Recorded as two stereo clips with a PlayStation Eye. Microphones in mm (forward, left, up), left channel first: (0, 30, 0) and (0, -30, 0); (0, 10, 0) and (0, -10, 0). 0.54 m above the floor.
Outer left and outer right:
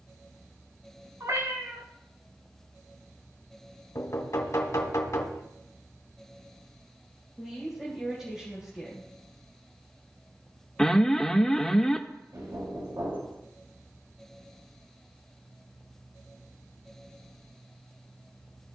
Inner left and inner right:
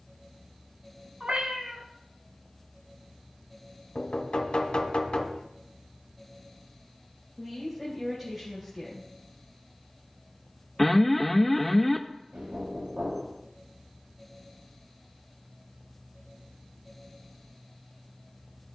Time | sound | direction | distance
1.2 | a cat meowing | 70° right (ahead or behind) | 1.6 m
4.0 | knocking | 60° left (ahead or behind) | 1.3 m
7.4 | a woman speaking | 10° right (ahead or behind) | 2 m
10.8 | an alarm | 10° left (ahead or behind) | 0.5 m
12.3 | knocking | 70° right (ahead or behind) | 1.7 m